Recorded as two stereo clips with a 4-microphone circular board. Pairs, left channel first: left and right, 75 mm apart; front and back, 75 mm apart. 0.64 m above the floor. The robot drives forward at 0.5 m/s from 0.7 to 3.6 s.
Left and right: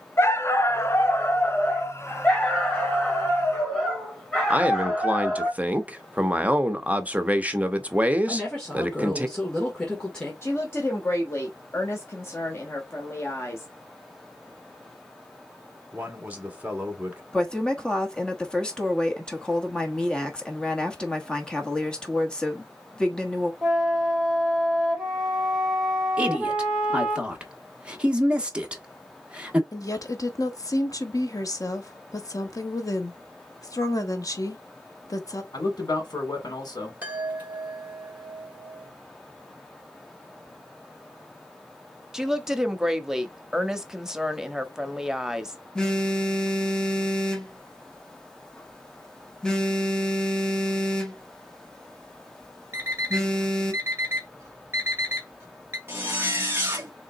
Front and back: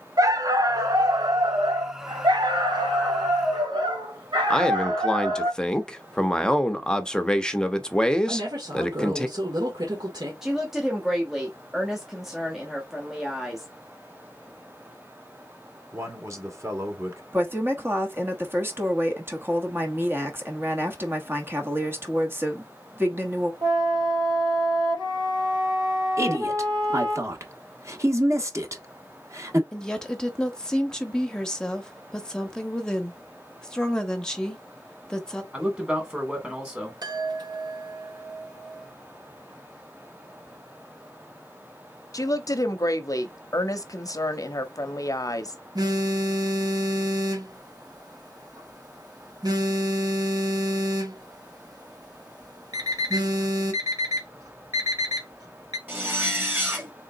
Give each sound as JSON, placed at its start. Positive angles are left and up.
{"t": 0.2, "sound": "a dog barking", "azimuth_deg": 145, "distance_m": 0.7}
{"t": 4.5, "sound": "a man speaking", "azimuth_deg": -65, "distance_m": 0.6}
{"t": 8.3, "sound": "a woman speaking", "azimuth_deg": 170, "distance_m": 1.5}
{"t": 10.4, "sound": "a woman speaking", "azimuth_deg": 100, "distance_m": 1.3}
{"t": 15.9, "sound": "a man speaking", "azimuth_deg": -150, "distance_m": 1.5}
{"t": 17.3, "sound": "a woman speaking", "azimuth_deg": 160, "distance_m": 1.1}
{"t": 23.6, "sound": "a flute", "azimuth_deg": -170, "distance_m": 3.0}
{"t": 26.2, "sound": "a man speaking", "azimuth_deg": -160, "distance_m": 1.1}
{"t": 29.7, "sound": "a woman speaking", "azimuth_deg": 75, "distance_m": 0.9}
{"t": 35.5, "sound": "a man speaking", "azimuth_deg": 105, "distance_m": 1.9}
{"t": 37.0, "sound": "a chime", "azimuth_deg": -160, "distance_m": 2.5}
{"t": 42.1, "sound": "a woman speaking", "azimuth_deg": -10, "distance_m": 0.8}
{"t": 45.8, "sound": "a phone buzzing", "azimuth_deg": 170, "distance_m": 1.0}
{"t": 52.7, "sound": "an alarm clock", "azimuth_deg": -140, "distance_m": 1.8}
{"t": 55.9, "sound": "a zipper", "azimuth_deg": -130, "distance_m": 1.5}